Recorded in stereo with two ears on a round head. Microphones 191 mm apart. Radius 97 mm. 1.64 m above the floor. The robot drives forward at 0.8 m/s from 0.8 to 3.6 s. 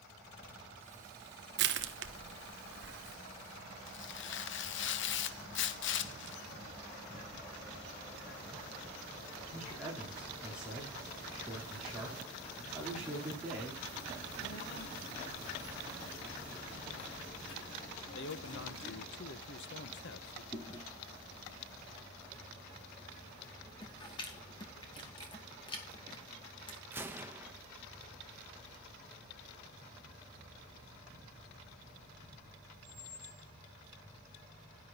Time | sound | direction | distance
1.6 | crushing | 55° right (ahead or behind) | 1.3 m
3.9 | tearing paper | 60° left (ahead or behind) | 0.8 m
9.5 | a man speaking | 5° right (ahead or behind) | 4.5 m
14.1 | a child speaking | 65° left (ahead or behind) | 8.5 m
18.1 | a man speaking | 60° left (ahead or behind) | 1.0 m
20.5 | chewing | 25° left (ahead or behind) | 2.5 m
26.9 | a gunshot | 10° right (ahead or behind) | 0.9 m
32.8 | a squeak | 15° right (ahead or behind) | 5 m